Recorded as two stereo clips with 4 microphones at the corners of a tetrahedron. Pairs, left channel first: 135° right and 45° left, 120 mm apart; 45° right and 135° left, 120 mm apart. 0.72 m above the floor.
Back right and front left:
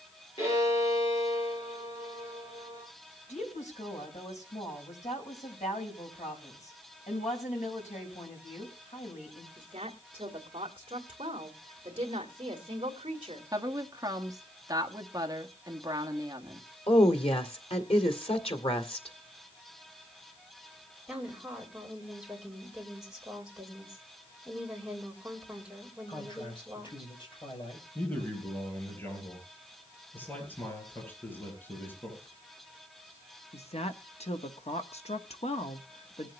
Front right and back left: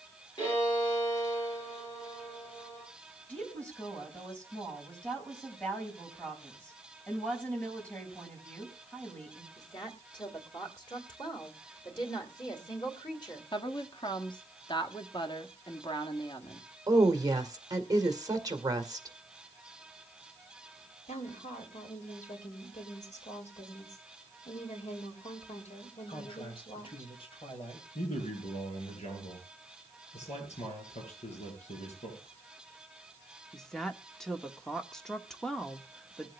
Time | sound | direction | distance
0.4 | a violin | 90° right | 10 m
3.3 | a woman speaking | 120° right | 5.5 m
9.6 | a woman speaking | 5° left | 2.5 m
13.5 | a woman speaking | 5° right | 1.4 m
16.9 | a woman speaking | 170° right | 1.8 m
21.1 | a woman speaking | 40° right | 3.5 m
26.1 | a man speaking | 90° right | 4.5 m
27.9 | a man speaking | 60° right | 9 m
33.5 | a woman speaking | 130° right | 1.3 m